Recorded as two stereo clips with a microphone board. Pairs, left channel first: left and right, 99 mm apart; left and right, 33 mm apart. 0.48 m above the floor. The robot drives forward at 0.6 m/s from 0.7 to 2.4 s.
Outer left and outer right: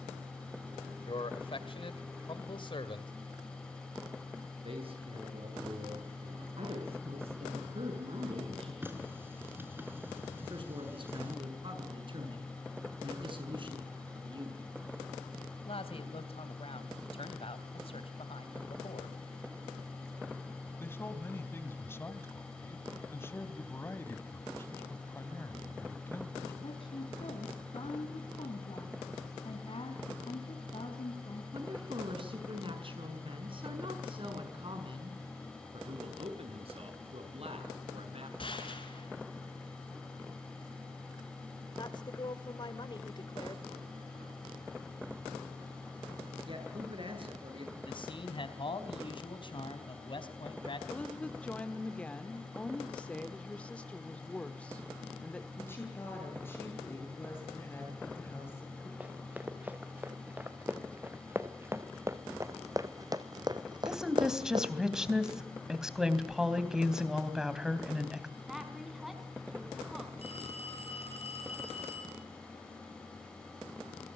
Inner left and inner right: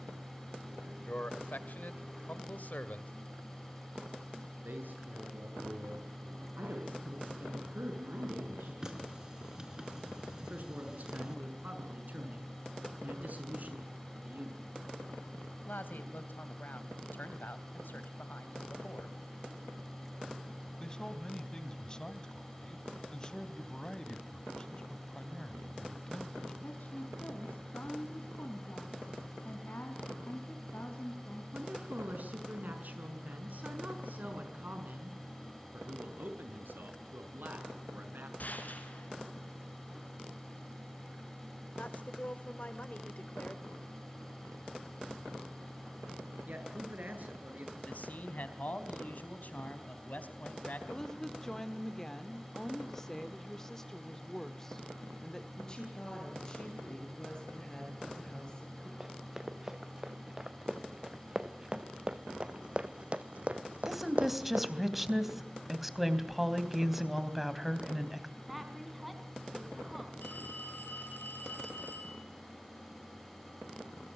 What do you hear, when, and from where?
1.1 s a man speaking: 60° left (ahead or behind), 2 m; by 3.1 s 55° left (ahead or behind), 2.5 m
4.6 s a man speaking: 70° right (ahead or behind), 7.5 m
6.6 s a woman speaking: 75° right (ahead or behind), 6.5 m
8.8 s a running tap: 20° right (ahead or behind), 4.5 m
10.4 s a man speaking: 55° right (ahead or behind), 7.5 m
15.7 s a woman speaking: 70° left (ahead or behind), 2.5 m
20.8 s a man speaking: 25° left (ahead or behind), 2.5 m
26.6 s a woman speaking: 65° left (ahead or behind), 4 m
31.5 s a woman speaking: 60° right (ahead or behind), 6 m
35.7 s a man speaking: 80° right, 5 m
38.4 s a gunshot: 60° left (ahead or behind), 5 m
41.8 s a woman speaking: 50° left (ahead or behind), 2.0 m
46.5 s a man speaking: 60° right (ahead or behind), 8 m
47.9 s a man speaking: 55° left (ahead or behind), 3.5 m
50.9 s a woman speaking: 10° left (ahead or behind), 1.4 m
55.6 s a woman speaking: 20° left (ahead or behind), 10 m
59.0 s running footsteps: 15° right (ahead or behind), 3.5 m; by 64.8 s 65° right (ahead or behind), 1.1 m
63.9 s a woman speaking: 5° right (ahead or behind), 3.5 m
68.4 s a woman speaking: 5° right (ahead or behind), 4 m
70.2 s a phone ringing: 85° left, 7 m